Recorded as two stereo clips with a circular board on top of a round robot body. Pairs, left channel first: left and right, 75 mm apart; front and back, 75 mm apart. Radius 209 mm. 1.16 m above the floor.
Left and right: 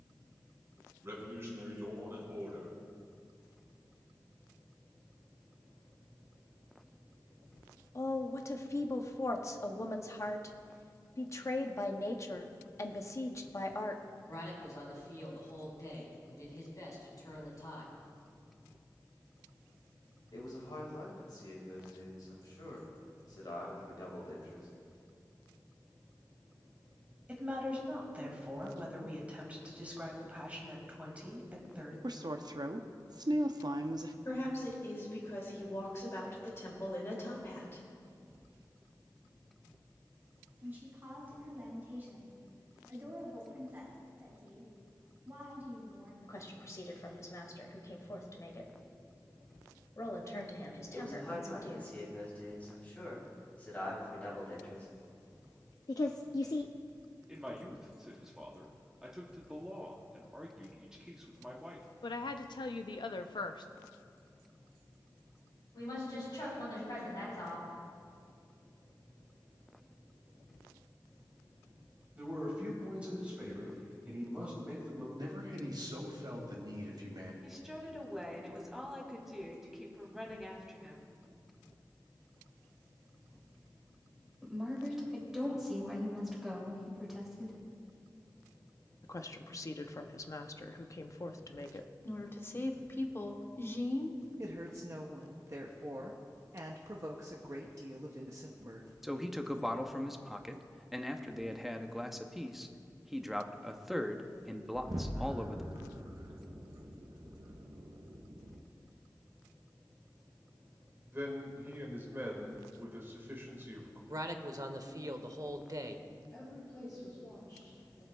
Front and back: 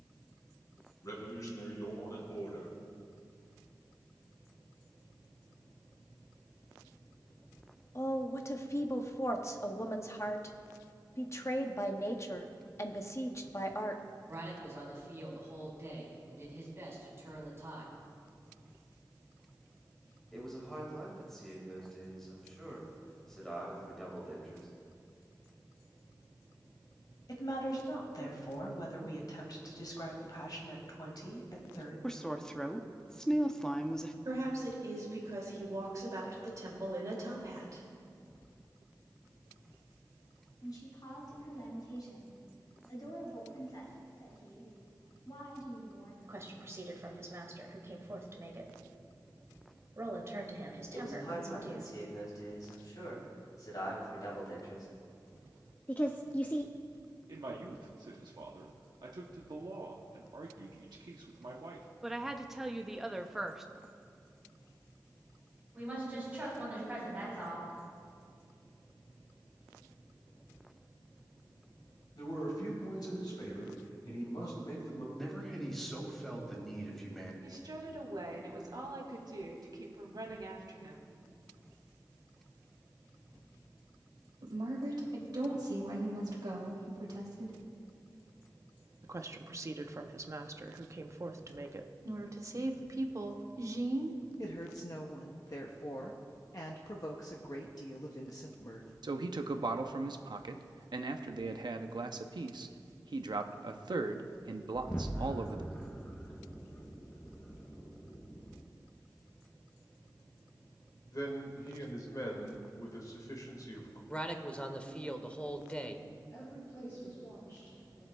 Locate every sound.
1.0 s a man speaking: 35° right, 3 m
8.0 s a woman speaking: 45° left, 0.7 m
14.3 s a man speaking: 130° left, 3.5 m
20.3 s a man speaking: 80° left, 2 m
27.3 s a woman speaking: 20° right, 2.5 m
32.0 s a woman speaking: 85° right, 0.7 m
34.2 s a woman speaking: 145° left, 2.5 m
40.6 s a woman speaking: 25° right, 4 m
46.2 s a woman speaking: 130° left, 1.8 m
50.9 s a man speaking: 25° left, 3.5 m
55.9 s a woman speaking: 65° left, 0.6 m
57.3 s a man speaking: 170° right, 0.9 m
62.0 s a woman speaking: 95° left, 0.6 m
65.7 s a woman speaking: 105° left, 4.5 m
72.2 s a man speaking: 15° right, 4 m
75.2 s a man speaking: 85° right, 2.5 m
77.4 s a woman speaking: 175° right, 2.5 m
84.4 s a woman speaking: 175° right, 3 m
89.0 s a woman speaking: 135° left, 0.7 m
92.0 s a woman speaking: 145° left, 1.1 m
94.4 s a woman speaking: 40° right, 0.6 m
99.0 s a man speaking: 175° right, 0.7 m
104.8 s an explosion: 65° right, 0.5 m
111.1 s a man speaking: 30° right, 1.9 m
114.1 s a man speaking: 70° right, 1.1 m
116.3 s a woman speaking: 50° left, 4.5 m